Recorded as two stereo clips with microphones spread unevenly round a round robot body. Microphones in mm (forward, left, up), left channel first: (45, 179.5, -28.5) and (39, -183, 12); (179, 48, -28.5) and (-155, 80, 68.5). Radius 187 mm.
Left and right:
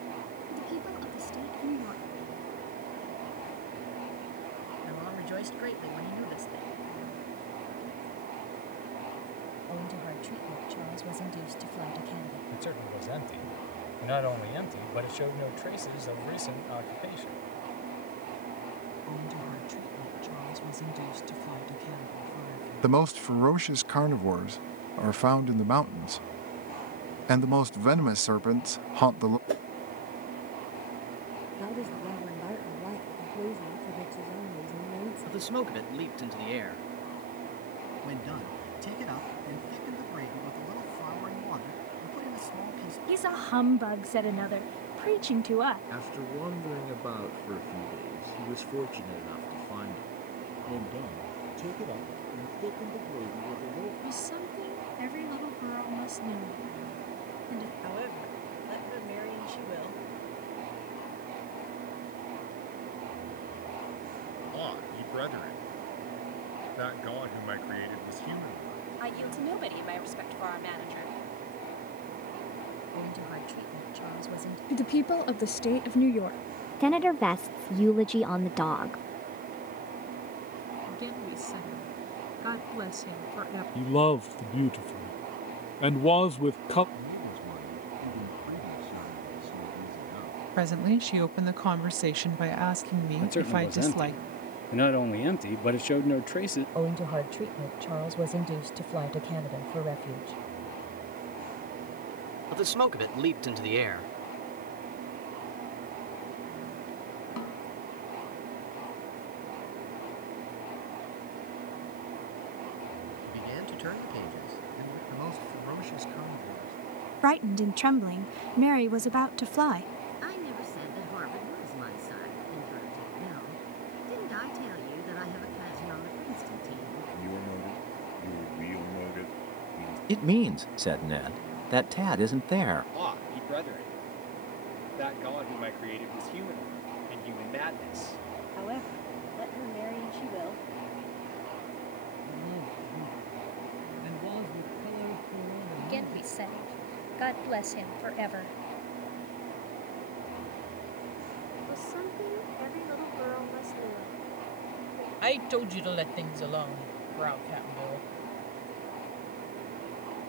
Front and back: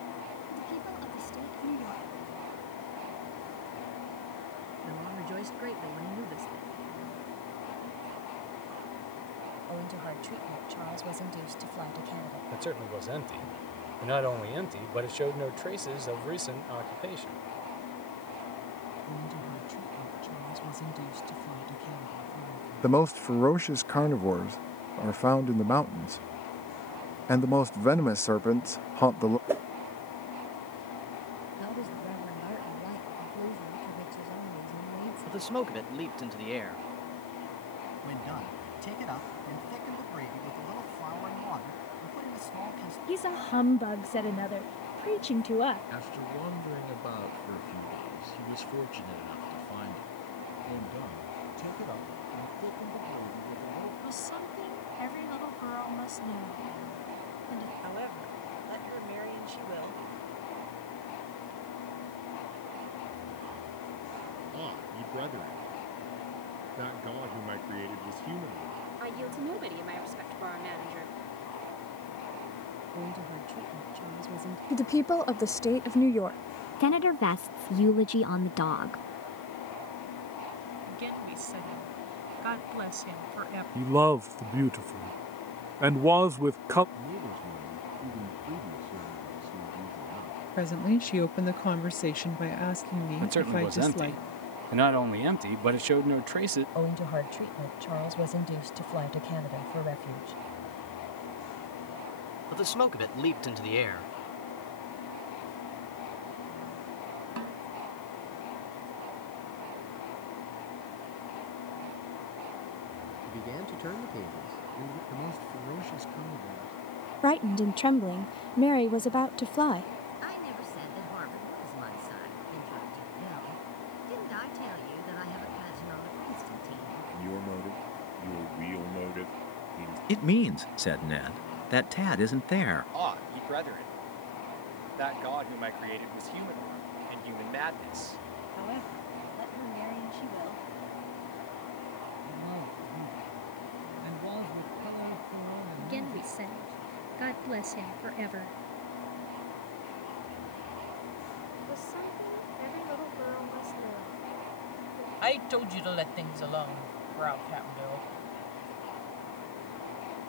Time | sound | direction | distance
0.5 | a woman speaking | 40° right | ?
4.8 | a man speaking | 120° right | ?
9.7 | a woman speaking | 160° right | ?
12.5 | a man speaking | 95° left | ?
19.1 | a woman speaking | 55° right | ?
22.8 | a man speaking | 70° right | ?
29.5 | a whoosh | 75° right | ?
31.6 | a woman speaking | 10° right | ?
35.3 | a man speaking | 55° right | ?
38.0 | a man speaking | 35° right | ?
43.1 | a woman speaking | 55° right | ?
45.9 | a man speaking | 10° right | ?
50.7 | a man speaking | 20° right | ?
54.0 | a woman speaking | 25° right | ?
57.8 | a woman speaking | 155° right | ?
64.5 | a man speaking | 115° right | ?
69.0 | a woman speaking | 120° right | ?
72.9 | a woman speaking | 110° right | ?
74.7 | a woman speaking | 50° left | ?
76.8 | a woman speaking | 5° left | ?
80.9 | a woman speaking | 170° right | ?
83.8 | a man speaking | 65° left | ?
87.0 | a man speaking | 120° right | ?
90.6 | a woman speaking | 60° right | ?
93.2 | a man speaking | 150° left | ?
96.8 | a woman speaking | 10° right | ?
102.5 | a man speaking | 45° right | ?
107.4 | a snare drum | 140° left | ?
113.3 | a man speaking | 85° right | ?
115.1 | a man speaking | 75° right | ?
117.2 | a woman speaking | 55° right | ?
120.2 | a woman speaking | 30° right | ?
127.1 | a man speaking | 40° left | ?
130.1 | a man speaking | 10° right | ?
132.9 | a man speaking | 165° right | ?
138.6 | a woman speaking | straight ahead | ?
142.3 | a man speaking | 145° right | ?
145.8 | a woman speaking | 120° right | ?
151.7 | a woman speaking | 45° right | ?
155.2 | a woman speaking | 25° right | ?